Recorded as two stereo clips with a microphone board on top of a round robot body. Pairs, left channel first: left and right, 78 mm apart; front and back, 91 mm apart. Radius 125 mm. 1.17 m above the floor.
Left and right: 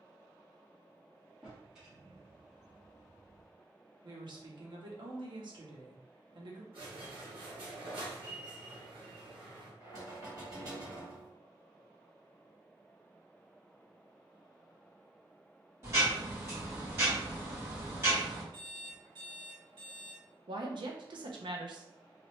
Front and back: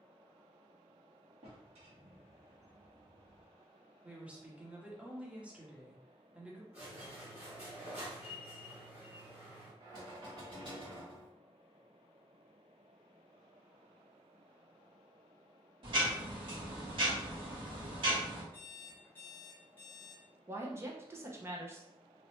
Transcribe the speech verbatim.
We were speaking of it only yesterday, and a group... Why object to such matters?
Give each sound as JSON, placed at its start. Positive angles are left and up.
{"t": 1.4, "sound": "a drawer", "azimuth_deg": -170, "distance_m": 1.1}
{"t": 4.0, "sound": "a woman speaking", "azimuth_deg": -105, "distance_m": 1.1}
{"t": 6.7, "sound": "a squeak", "azimuth_deg": -110, "distance_m": 1.3}
{"t": 9.8, "sound": "knocking", "azimuth_deg": -140, "distance_m": 1.9}
{"t": 15.8, "sound": "ticking", "azimuth_deg": -145, "distance_m": 1.6}
{"t": 18.5, "sound": "an alarm clock", "azimuth_deg": -70, "distance_m": 1.1}
{"t": 20.5, "sound": "a woman speaking", "azimuth_deg": -115, "distance_m": 0.6}